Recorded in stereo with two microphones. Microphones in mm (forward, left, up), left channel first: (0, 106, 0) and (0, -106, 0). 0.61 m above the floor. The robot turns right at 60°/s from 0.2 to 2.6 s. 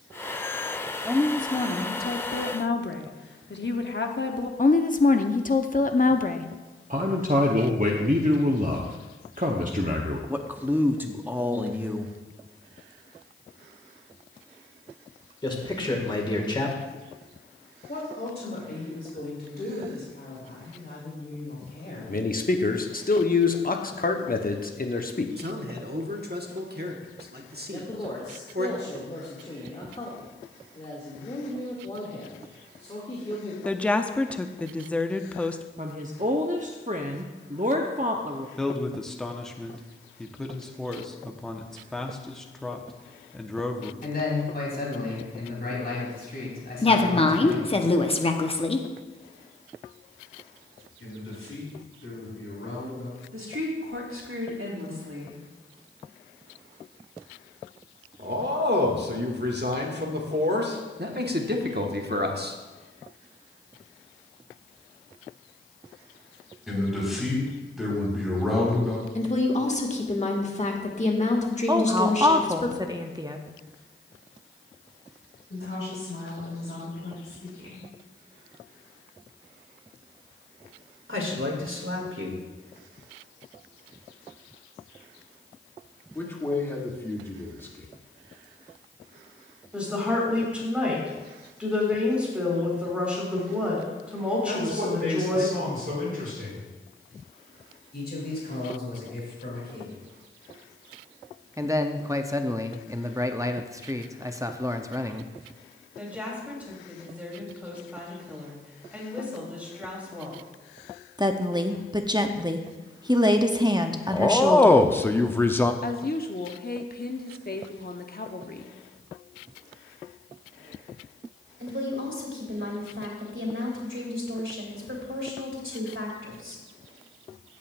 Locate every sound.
1.1 s a woman speaking: straight ahead, 0.9 m; by 4.5 s 95° left, 0.9 m
4.6 s a woman speaking: 35° left (ahead or behind), 0.7 m
6.9 s a man speaking: 40° right (ahead or behind), 0.8 m
10.3 s a man speaking: 10° right (ahead or behind), 0.8 m
15.4 s a man speaking: 20° left (ahead or behind), 1.7 m
17.9 s a woman speaking: 45° left (ahead or behind), 2.5 m
22.1 s a man speaking: 40° left (ahead or behind), 0.9 m
25.4 s a man speaking: 45° right (ahead or behind), 1.3 m
27.7 s a man speaking: 30° left (ahead or behind), 1.9 m
33.6 s a woman speaking: 5° left (ahead or behind), 0.6 m
35.8 s a woman speaking: 35° right (ahead or behind), 0.7 m
38.6 s a man speaking: centre (ahead or behind), 0.9 m
44.0 s a man speaking: 45° left (ahead or behind), 3.5 m
46.8 s a woman speaking: 25° left (ahead or behind), 0.8 m
51.0 s a man speaking: 75° left (ahead or behind), 5.5 m
53.3 s a woman speaking: 75° right (ahead or behind), 3 m
58.2 s a man speaking: 50° right (ahead or behind), 1.7 m
61.0 s a man speaking: 50° right (ahead or behind), 1.2 m
66.7 s a man speaking: centre (ahead or behind), 4 m
69.2 s a woman speaking: 30° left (ahead or behind), 1.5 m
71.7 s a woman speaking: 20° right (ahead or behind), 0.6 m
75.5 s a woman speaking: 75° left (ahead or behind), 4.5 m
81.1 s a man speaking: 65° right (ahead or behind), 2 m
86.2 s a man speaking: 10° left (ahead or behind), 1.9 m
89.7 s a woman speaking: 5° right (ahead or behind), 3.5 m
94.5 s a man speaking: 40° right (ahead or behind), 5.5 m
97.9 s a man speaking: 50° left (ahead or behind), 4.5 m
101.6 s a man speaking: 15° right (ahead or behind), 0.6 m
106.0 s a woman speaking: 5° right (ahead or behind), 3 m
111.2 s a woman speaking: 20° right (ahead or behind), 0.7 m
114.1 s a man speaking: 10° left (ahead or behind), 0.7 m
115.8 s a woman speaking: 45° left (ahead or behind), 0.9 m
121.6 s a woman speaking: 65° right (ahead or behind), 3 m